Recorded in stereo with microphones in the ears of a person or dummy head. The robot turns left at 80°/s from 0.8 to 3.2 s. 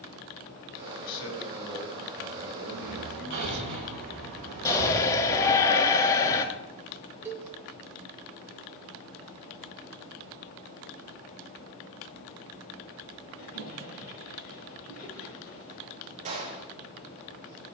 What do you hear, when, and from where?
1.0 s a man speaking: 75° left, 3 m; by 3.8 s 100° right, 3 m
2.8 s hammering: 65° right (ahead or behind), 3 m; by 5.7 s 55° right (ahead or behind), 3 m
4.7 s a shout: 20° left (ahead or behind), 1.0 m
7.2 s a cowbell: 10° right (ahead or behind), 1.2 m
13.4 s a splash: 75° left (ahead or behind), 4.5 m
16.2 s a gunshot: 35° right (ahead or behind), 1.9 m